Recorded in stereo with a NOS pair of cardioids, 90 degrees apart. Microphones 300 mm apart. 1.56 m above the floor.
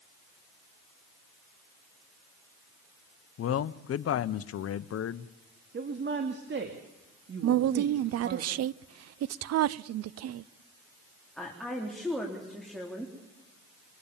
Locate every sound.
3.4 s a man speaking: 55° left, 0.9 m
5.7 s a woman speaking: 40° right, 2.5 m
7.4 s a woman speaking: 60° right, 0.7 m
11.4 s a woman speaking: straight ahead, 4 m